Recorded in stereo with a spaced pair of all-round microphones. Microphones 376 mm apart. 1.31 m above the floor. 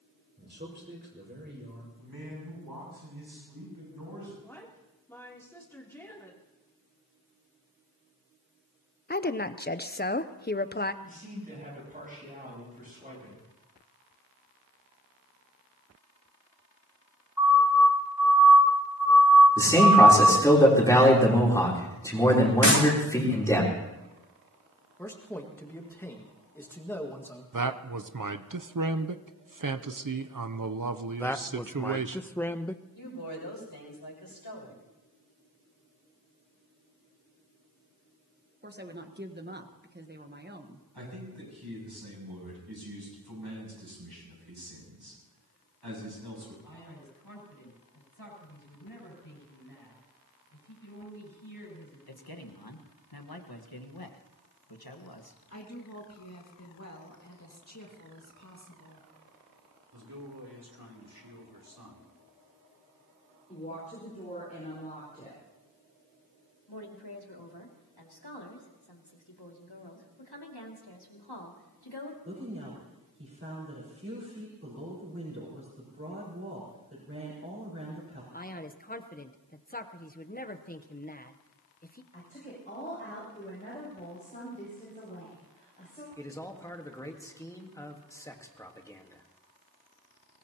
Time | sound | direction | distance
0.4 | a man speaking | 30° right (ahead or behind) | 5.5 m
2.0 | a man speaking | 75° right (ahead or behind) | 8 m
4.4 | a woman speaking | 5° left (ahead or behind) | 3 m
9.1 | a woman speaking | 25° left (ahead or behind) | 0.6 m
11.0 | a man speaking | 20° right (ahead or behind) | 9.5 m
17.4 | a siren | 5° right (ahead or behind) | 5.5 m
19.6 | a man speaking | 10° left (ahead or behind) | 3.5 m
22.6 | a clap | 50° left (ahead or behind) | 2 m
25.0 | a man speaking | 5° left (ahead or behind) | 1.8 m
27.5 | a man speaking | 55° right (ahead or behind) | 0.7 m
31.2 | a man speaking | 5° left (ahead or behind) | 0.7 m
33.0 | a woman speaking | 80° left | 6.5 m
38.6 | a woman speaking | 25° right (ahead or behind) | 1.2 m
41.0 | a man speaking | 85° right | 7.5 m
46.6 | a man speaking | 90° left | 6.5 m
52.1 | a man speaking | 75° left (ahead or behind) | 1.5 m
55.5 | a woman speaking | 45° left (ahead or behind) | 2.0 m
59.9 | a man speaking | 75° right (ahead or behind) | 3 m
63.5 | a woman speaking | 20° left (ahead or behind) | 4.5 m
66.7 | a woman speaking | 85° left | 2.5 m
72.2 | a woman speaking | 40° right (ahead or behind) | 5 m
78.3 | a man speaking | 25° left (ahead or behind) | 0.9 m
82.1 | a woman speaking | 20° left (ahead or behind) | 7.5 m
86.2 | a man speaking | 10° left (ahead or behind) | 1.5 m